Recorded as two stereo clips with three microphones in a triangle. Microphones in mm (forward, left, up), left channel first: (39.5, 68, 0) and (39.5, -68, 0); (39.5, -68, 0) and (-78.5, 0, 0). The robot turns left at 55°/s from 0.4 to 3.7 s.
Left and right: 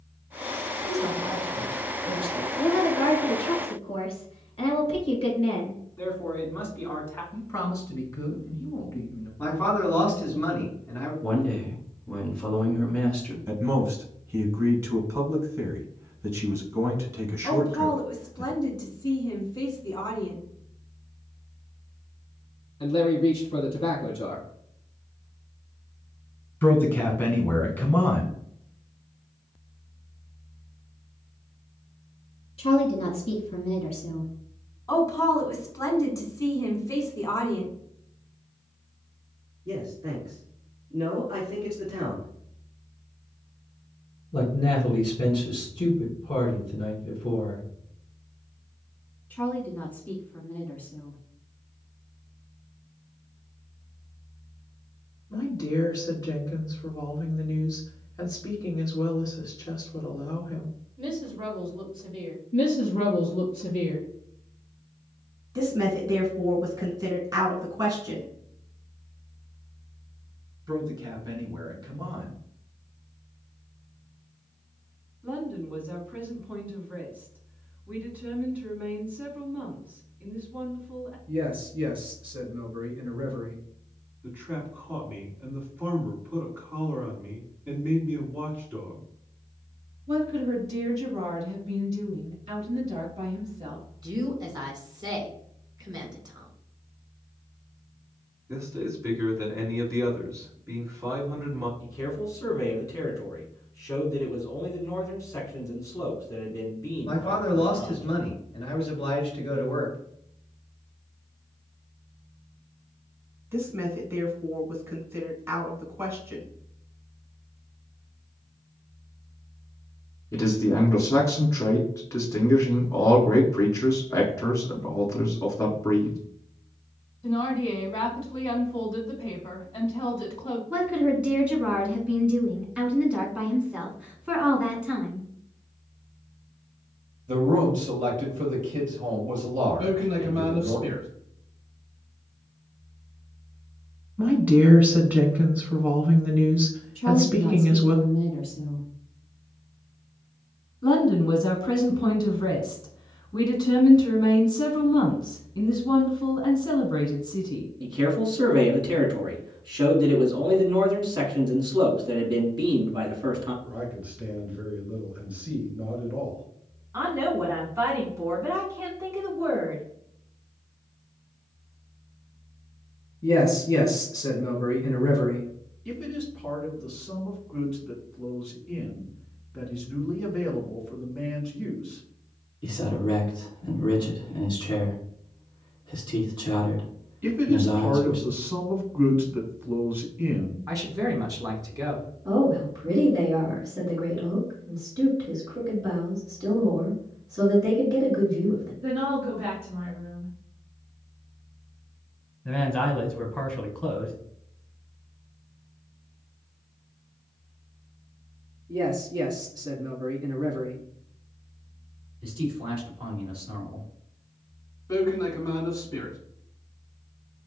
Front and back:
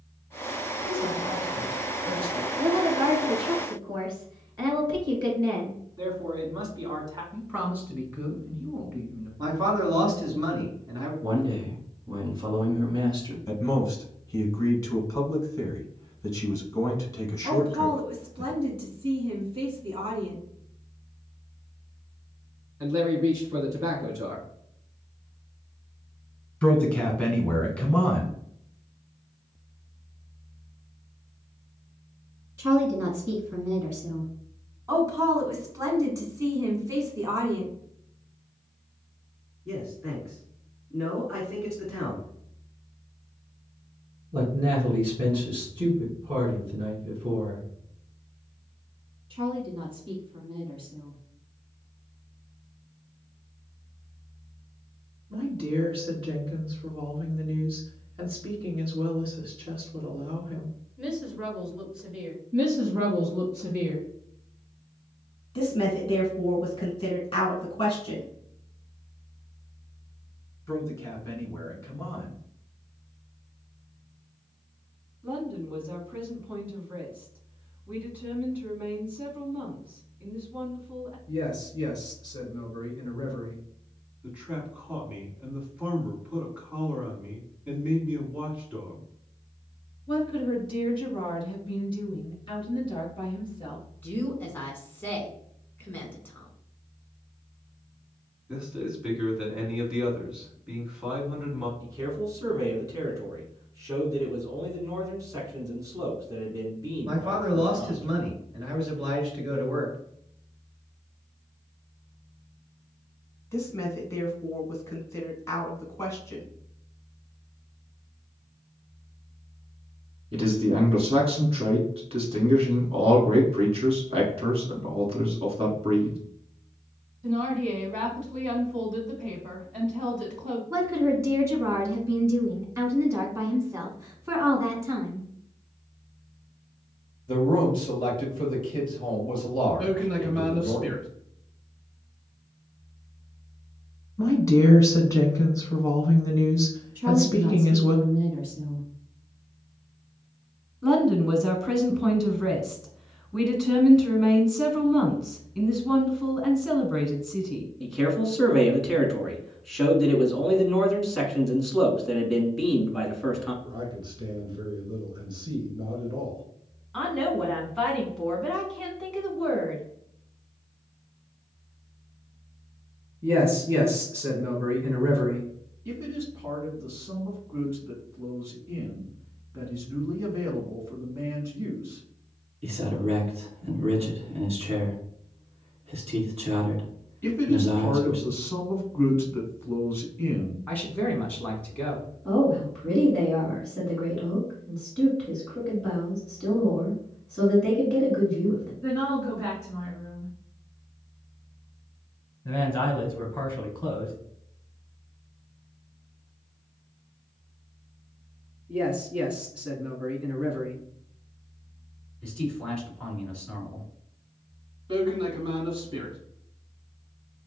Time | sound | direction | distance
0.8 | a woman speaking | 30° right | 1.7 m
2.6 | a woman speaking | 170° left | 1.5 m
6.0 | a man speaking | 150° left | 1.5 m
7.3 | a man speaking | 95° left | 1.6 m
9.4 | a man speaking | 150° left | 1.5 m
11.2 | a man speaking | 165° left | 1.4 m
13.5 | a man speaking | 50° right | 1.4 m
17.4 | a woman speaking | 135° left | 1.4 m
22.8 | a man speaking | 100° left | 1.4 m
26.6 | a man speaking | 35° left | 1.2 m
32.6 | a woman speaking | 90° left | 2.0 m
34.9 | a woman speaking | 125° left | 1.2 m
39.6 | a man speaking | 120° right | 1.7 m
44.3 | a man speaking | 120° left | 1.4 m
49.3 | a woman speaking | 160° left | 1.3 m
55.3 | a woman speaking | 140° left | 1.9 m
61.0 | a woman speaking | 130° right | 1.6 m
62.5 | a woman speaking | 85° left | 1.7 m
65.5 | a woman speaking | 45° right | 1.6 m
70.7 | a man speaking | 80° right | 1.3 m
75.2 | a woman speaking | 150° right | 1.4 m
81.3 | a man speaking | 65° right | 1.3 m
84.2 | a man speaking | 145° right | 1.6 m
90.1 | a woman speaking | 75° right | 2 m
94.0 | a woman speaking | 90° right | 1.3 m
98.5 | a man speaking | 130° right | 1.6 m
101.8 | a man speaking | 125° left | 1.1 m
107.0 | a man speaking | 115° left | 2.5 m
113.5 | a woman speaking | 50° right | 1.3 m
120.3 | a man speaking | 150° left | 1.5 m
127.2 | a woman speaking | 135° left | 2.5 m
130.7 | a woman speaking | 165° right | 1.2 m
137.3 | a man speaking | 80° right | 2.5 m
139.8 | a man speaking | 110° right | 2 m
144.2 | a woman speaking | 30° right | 1.1 m
146.9 | a woman speaking | 80° left | 1.9 m
150.8 | a woman speaking | 60° left | 1.2 m
157.8 | a man speaking | 120° right | 1.3 m
163.6 | a man speaking | 165° right | 1.5 m
166.9 | a woman speaking | 110° right | 1.0 m
173.2 | a man speaking | 105° left | 1.4 m
175.8 | a man speaking | 170° left | 1.2 m
182.6 | a man speaking | 135° left | 1.8 m
187.2 | a man speaking | 50° right | 1.0 m
190.7 | a man speaking | 95° right | 1.2 m
192.2 | a woman speaking | 110° right | 1.5 m
198.8 | a woman speaking | 90° right | 1.6 m
202.4 | a man speaking | 10° left | 1.1 m
208.7 | a man speaking | 130° right | 1.4 m
212.2 | a man speaking | 110° right | 1.9 m
214.9 | a man speaking | 140° left | 1.4 m